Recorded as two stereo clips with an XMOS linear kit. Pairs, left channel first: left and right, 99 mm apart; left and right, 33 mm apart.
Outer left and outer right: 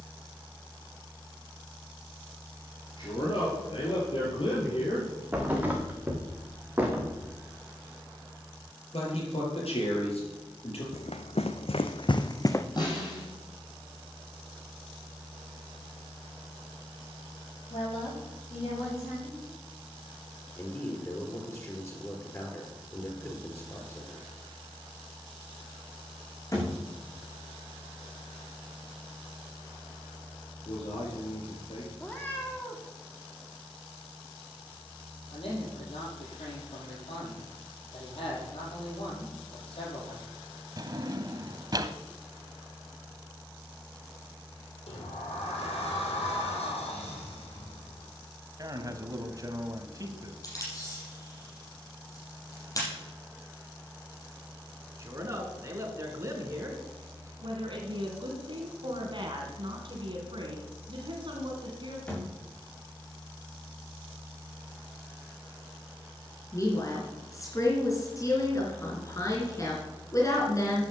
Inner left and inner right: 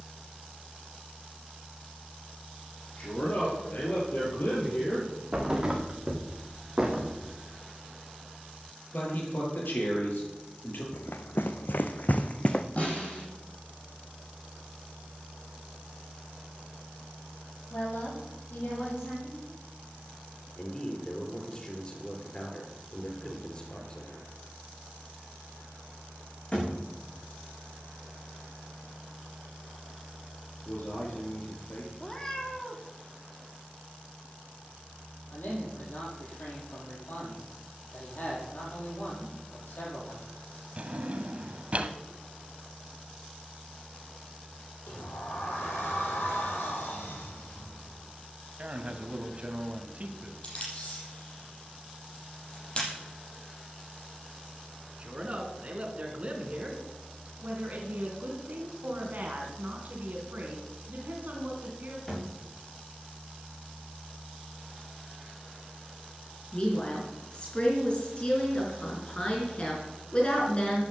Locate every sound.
3.0 s a man speaking: 50° left (ahead or behind), 4.5 m; by 5.1 s 60° left (ahead or behind), 5.5 m
5.3 s a thud: 15° right (ahead or behind), 3.5 m
8.9 s a man speaking: 65° left (ahead or behind), 6.5 m
10.9 s running footsteps: 85° left, 1.4 m; by 12.7 s 30° left (ahead or behind), 1.1 m
12.8 s a snare drum: 40° left (ahead or behind), 7 m
17.7 s a woman speaking: 70° left (ahead or behind), 8.5 m
20.6 s a man speaking: 25° left (ahead or behind), 4 m
26.5 s a thud: 30° left (ahead or behind), 6.5 m
30.6 s a man speaking: 75° left (ahead or behind), 3.5 m
32.0 s a cat meowing: 20° left (ahead or behind), 3 m
35.3 s a man speaking: 60° left (ahead or behind), 7.5 m
40.8 s a drawer: 40° right (ahead or behind), 0.9 m
44.9 s a sliding door: 80° left, 6 m
48.6 s a man speaking: 35° right (ahead or behind), 1.6 m
50.4 s tape being pulled: 35° left (ahead or behind), 6 m
55.0 s a man speaking: 30° right (ahead or behind), 3 m
57.4 s a woman speaking: 50° right (ahead or behind), 3 m
62.1 s a thud: 10° left (ahead or behind), 5 m
66.5 s a woman speaking: 30° left (ahead or behind), 3 m